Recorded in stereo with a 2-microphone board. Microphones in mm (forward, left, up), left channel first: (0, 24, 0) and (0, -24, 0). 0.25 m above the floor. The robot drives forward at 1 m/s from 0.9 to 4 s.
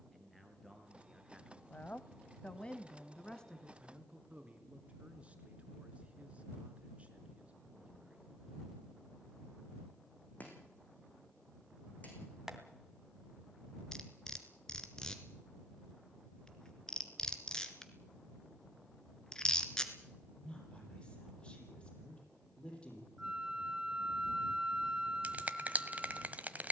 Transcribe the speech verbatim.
and now donned the unhappy one. Well, go in then, the rest of it. And Uncle Toby looked earnestly towards his cottage and his poultry. Not by myself, she whispered, lifting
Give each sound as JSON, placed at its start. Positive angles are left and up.
{"t": 0.1, "sound": "a man speaking", "side_deg": 0, "distance_m": 4.0}
{"t": 1.7, "sound": "a woman speaking", "side_deg": 30, "distance_m": 1.1}
{"t": 3.8, "sound": "a man speaking", "side_deg": -30, "distance_m": 3.5}
{"t": 10.4, "sound": "chopping", "side_deg": 35, "distance_m": 5.5}
{"t": 12.5, "sound": "tapping", "side_deg": -10, "distance_m": 2.5}
{"t": 13.9, "sound": "cutlery clinking", "side_deg": 15, "distance_m": 2.0}
{"t": 20.4, "sound": "a woman speaking", "side_deg": 25, "distance_m": 8.0}
{"t": 23.2, "sound": "a flute", "side_deg": -20, "distance_m": 1.6}
{"t": 25.2, "sound": "a finger snap", "side_deg": -35, "distance_m": 1.3}